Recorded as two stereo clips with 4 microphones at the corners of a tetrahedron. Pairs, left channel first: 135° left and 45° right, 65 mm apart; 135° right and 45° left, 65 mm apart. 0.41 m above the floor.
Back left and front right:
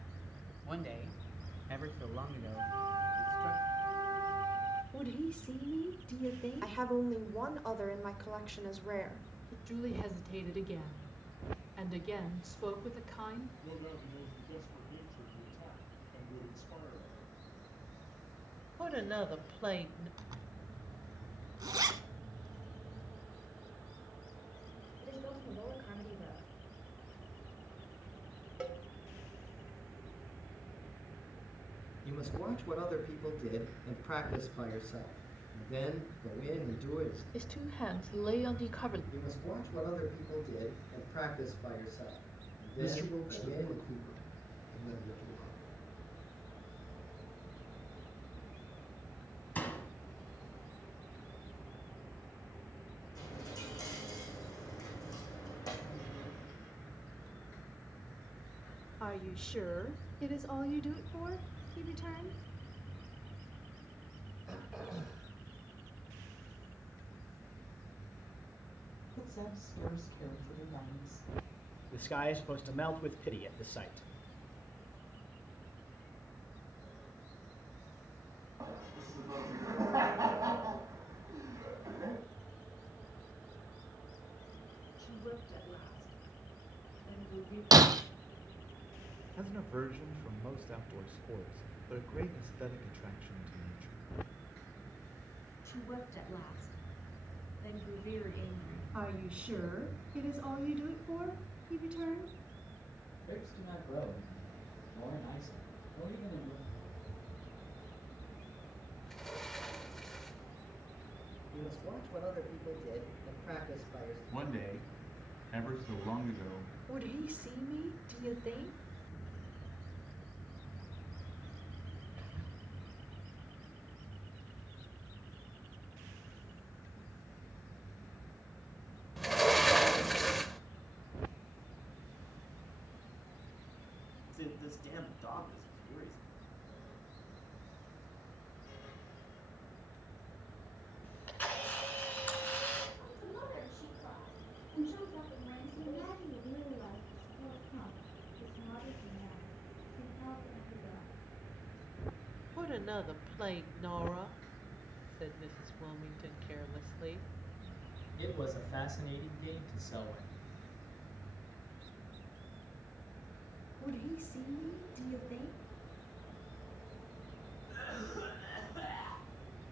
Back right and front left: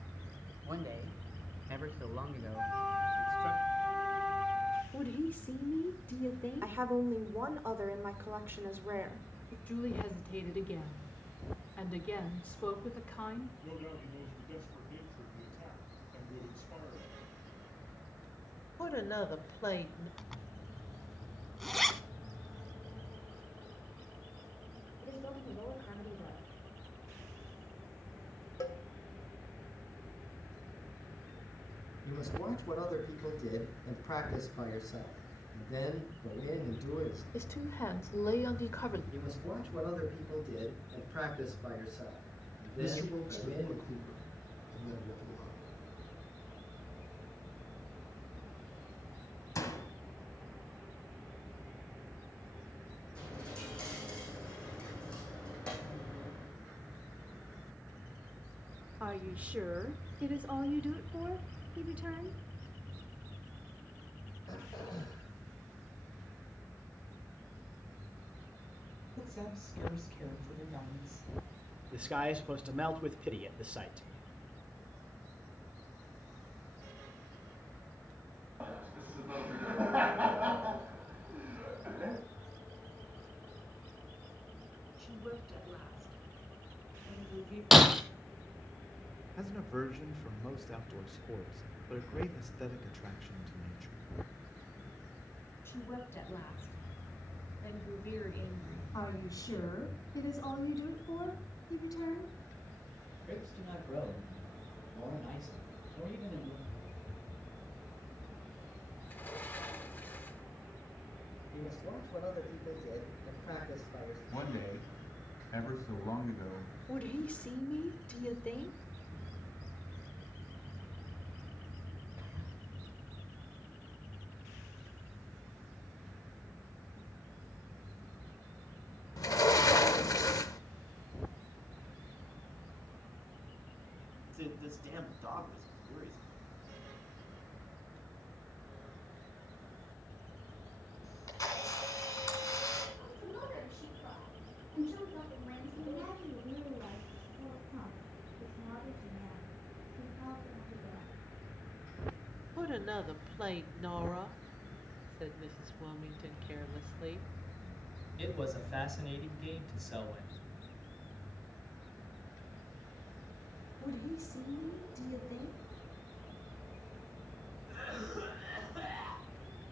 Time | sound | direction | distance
0.7 | a man speaking | 45° left | 1.5 m
2.5 | a flute | 40° right | 0.6 m
4.9 | a woman speaking | 170° right | 0.9 m
6.6 | a woman speaking | 45° left | 1.3 m
9.7 | a woman speaking | 140° right | 1.0 m
13.6 | a man speaking | 150° left | 8 m
18.8 | a woman speaking | 110° right | 1.1 m
20.2 | a zipper | 50° right | 0.8 m
25.0 | a woman speaking | 140° right | 1.6 m
28.6 | a cowbell | 120° right | 1.9 m
32.0 | a man speaking | 155° right | 3 m
37.3 | a woman speaking | 160° right | 1.1 m
39.1 | a man speaking | 120° left | 5 m
42.8 | a man speaking | 175° right | 5 m
49.5 | a door slam | 165° right | 1.7 m
53.1 | a dropped coin | 150° left | 6 m
59.0 | a woman speaking | 70° left | 0.9 m
64.5 | throat clearing | 135° right | 6 m
69.2 | a woman speaking | 140° left | 9 m
71.9 | a man speaking | 100° left | 1.0 m
78.6 | laughter | 20° right | 2.5 m
85.0 | a woman speaking | 135° left | 4 m
87.7 | breaking glass | 40° right | 1.2 m
89.4 | a man speaking | 45° right | 1.1 m
95.7 | a woman speaking | 175° left | 3 m
98.9 | a woman speaking | 120° right | 3.5 m
103.3 | a man speaking | 135° left | 9.5 m
106.6 | a phone buzzing | 175° left | 4 m
109.0 | a sliding door | 150° right | 0.8 m
111.5 | a man speaking | 135° right | 4.5 m
114.3 | a man speaking | 155° right | 3 m
116.9 | a woman speaking | 85° right | 1.4 m
122.2 | whispering | 10° left | 1.3 m
129.2 | a sliding door | 140° right | 0.5 m
134.3 | a man speaking | 100° left | 3.5 m
141.0 | a camera shutter | 165° right | 3 m
143.0 | a woman speaking | 155° left | 6 m
145.6 | a woman speaking | 105° left | 4.5 m
152.6 | a woman speaking | 5° right | 0.8 m
158.2 | a man speaking | 135° left | 3.5 m
163.8 | a woman speaking | 170° right | 4.5 m
167.7 | a cough | 125° left | 2 m